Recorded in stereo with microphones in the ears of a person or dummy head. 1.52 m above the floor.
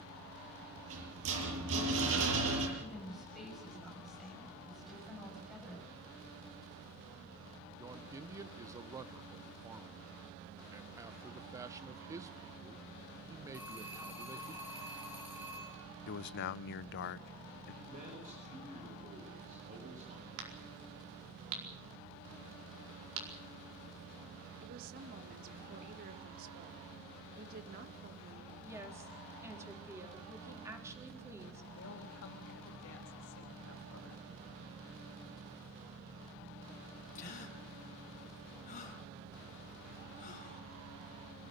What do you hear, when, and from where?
0.7 s a rattle: 80° right, 7 m
2.8 s a woman speaking: centre (ahead or behind), 7.5 m
7.8 s a man speaking: 15° right (ahead or behind), 0.7 m
13.5 s a phone ringing: 5° right (ahead or behind), 8.5 m
16.1 s a man speaking: 60° left (ahead or behind), 0.7 m
17.8 s a man speaking: 40° right (ahead or behind), 4.5 m
20.4 s a crack: 80° right, 4.5 m
24.6 s a woman speaking: 55° right (ahead or behind), 1.8 m
28.6 s a woman speaking: 15° right (ahead or behind), 3.5 m
31.8 s a woman speaking: 70° left (ahead or behind), 3 m
37.1 s a gasp: 45° left (ahead or behind), 4 m